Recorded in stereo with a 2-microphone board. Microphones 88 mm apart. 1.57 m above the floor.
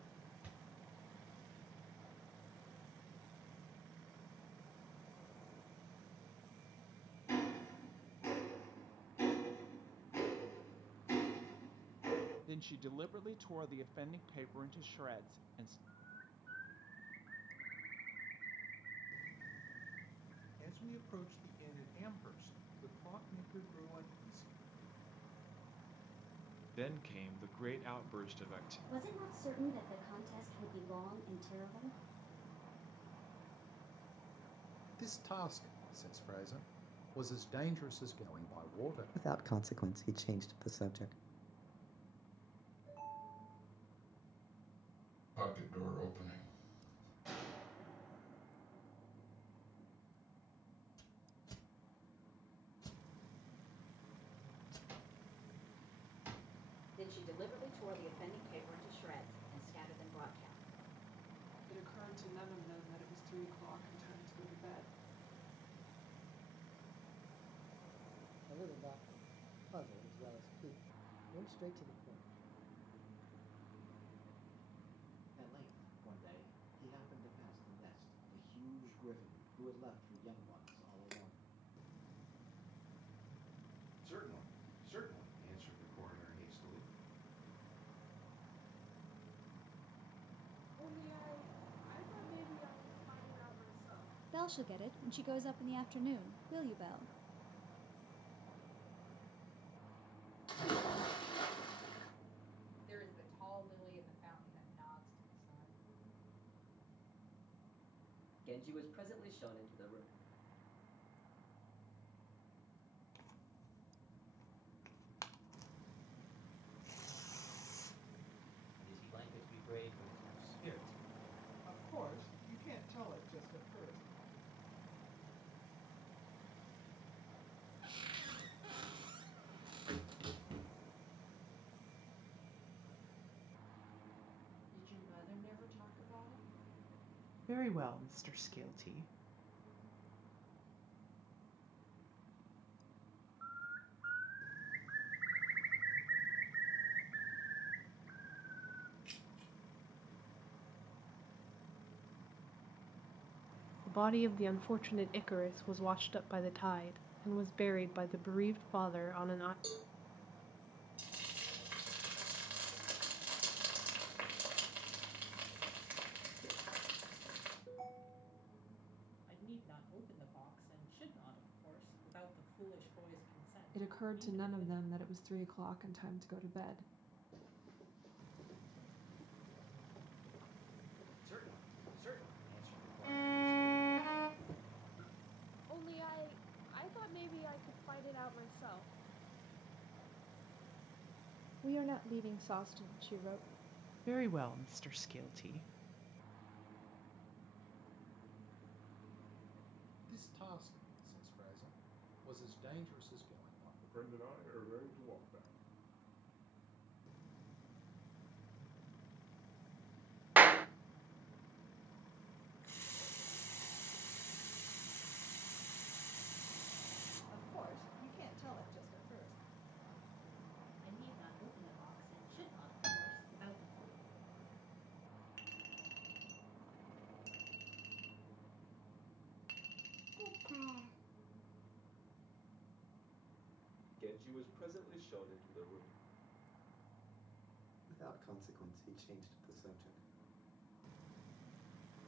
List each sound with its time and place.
0.4 s a thud: 15° right (ahead or behind), 5 m
7.3 s ticking: 30° left (ahead or behind), 5 m
12.5 s a woman speaking: 60° right (ahead or behind), 0.5 m
15.9 s a bird: 5° left (ahead or behind), 3 m
20.6 s a man speaking: 30° left (ahead or behind), 1.5 m
26.8 s a man speaking: 5° left (ahead or behind), 1.0 m
28.9 s a woman speaking: 50° right (ahead or behind), 2.5 m
35.0 s a man speaking: 40° left (ahead or behind), 0.9 m
39.1 s a man speaking: 45° left (ahead or behind), 0.6 m
42.9 s a ringtone: 25° left (ahead or behind), 6 m
45.4 s a sliding door: 20° left (ahead or behind), 5 m
47.2 s a gunshot: centre (ahead or behind), 5 m
51.0 s a whoosh: 45° left (ahead or behind), 1.3 m
54.9 s an alarm clock: 25° right (ahead or behind), 2.5 m
57.0 s a woman speaking: 15° left (ahead or behind), 5.5 m
61.7 s a woman speaking: centre (ahead or behind), 4 m
68.5 s a man speaking: 45° right (ahead or behind), 1.1 m
75.4 s a man speaking: 45° right (ahead or behind), 3 m
80.7 s a camera shutter: 5° right (ahead or behind), 1.9 m
84.0 s a man speaking: centre (ahead or behind), 3.5 m
90.8 s a woman speaking: 40° right (ahead or behind), 3.5 m
94.3 s a woman speaking: 80° right, 0.6 m
100.5 s a splash: 75° left (ahead or behind), 1.6 m
102.9 s a woman speaking: 10° right (ahead or behind), 6 m
108.5 s a man speaking: 15° left (ahead or behind), 4 m
113.2 s tearing paper: 40° left (ahead or behind), 0.7 m
118.8 s a man speaking: 30° left (ahead or behind), 4 m
121.7 s a woman speaking: 35° left (ahead or behind), 4 m
127.8 s a cupboard door: 70° right (ahead or behind), 0.9 m
134.7 s a woman speaking: 25° right (ahead or behind), 4 m
137.5 s a woman speaking: 35° right (ahead or behind), 1.1 m
143.4 s a bird: 25° right (ahead or behind), 1.0 m
149.1 s keys jangling: 10° right (ahead or behind), 2 m
153.9 s a woman speaking: 15° left (ahead or behind), 0.5 m
159.6 s a cowbell: 90° right, 2 m
161.0 s frying: 20° right (ahead or behind), 3.5 m
167.7 s a ringtone: 40° left (ahead or behind), 3.5 m
169.3 s a woman speaking: 20° left (ahead or behind), 3 m
173.7 s a woman speaking: 50° right (ahead or behind), 0.7 m
177.3 s running footsteps: 10° right (ahead or behind), 4 m; by 182.2 s 20° left (ahead or behind), 4.5 m
181.2 s a man speaking: 40° right (ahead or behind), 3.5 m
183.0 s a violin: 35° left (ahead or behind), 1.8 m
184.4 s footsteps: 20° left (ahead or behind), 4.5 m
185.7 s a woman speaking: 75° left (ahead or behind), 0.5 m
191.6 s a woman speaking: 75° right (ahead or behind), 0.7 m
194.1 s a woman speaking: centre (ahead or behind), 0.5 m
200.1 s a man speaking: 85° right, 1.8 m
203.8 s a man speaking: 30° right (ahead or behind), 2 m
210.4 s a clap: 20° right (ahead or behind), 0.6 m
212.6 s a running tap: 30° left (ahead or behind), 0.7 m
217.3 s a woman speaking: 35° left (ahead or behind), 2 m
220.8 s a woman speaking: 25° right (ahead or behind), 4.5 m
222.8 s a guitar: 10° right (ahead or behind), 6 m
225.4 s a clink: 30° left (ahead or behind), 1.4 m
230.2 s a child speaking: 35° right (ahead or behind), 1.4 m
234.0 s a man speaking: centre (ahead or behind), 5.5 m
237.9 s a man speaking: centre (ahead or behind), 5.5 m